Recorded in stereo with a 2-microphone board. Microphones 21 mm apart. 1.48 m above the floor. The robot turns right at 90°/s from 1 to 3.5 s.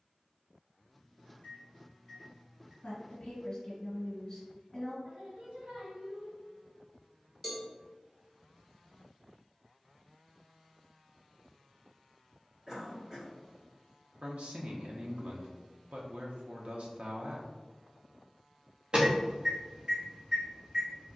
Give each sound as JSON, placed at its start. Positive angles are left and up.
{"t": 1.4, "sound": "a microwave", "side_deg": 80, "distance_m": 1.8}
{"t": 2.8, "sound": "a woman speaking", "azimuth_deg": 95, "distance_m": 1.5}
{"t": 5.0, "sound": "singing", "side_deg": -75, "distance_m": 1.4}
{"t": 7.4, "sound": "a cowbell", "side_deg": -5, "distance_m": 1.1}
{"t": 12.7, "sound": "a cough", "side_deg": -20, "distance_m": 1.2}
{"t": 14.2, "sound": "a man speaking", "side_deg": -65, "distance_m": 0.8}
{"t": 18.9, "sound": "an alarm", "side_deg": -50, "distance_m": 1.2}